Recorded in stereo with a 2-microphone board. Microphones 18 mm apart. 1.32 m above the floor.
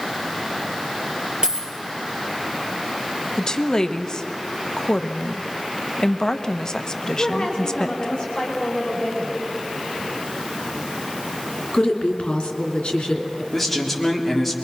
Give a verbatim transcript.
The two ladies, accordingly, embarked on this expedition and spent... Could it be possible that you should... This gentleman and his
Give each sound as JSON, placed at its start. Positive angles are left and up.
{"t": 1.4, "sound": "a dropped coin", "side_deg": -35, "distance_m": 5.0}
{"t": 3.4, "sound": "a woman speaking", "side_deg": 35, "distance_m": 1.0}
{"t": 7.2, "sound": "a woman speaking", "side_deg": 50, "distance_m": 5.0}
{"t": 11.7, "sound": "a woman speaking", "side_deg": 75, "distance_m": 3.0}
{"t": 13.5, "sound": "a man speaking", "side_deg": 10, "distance_m": 3.5}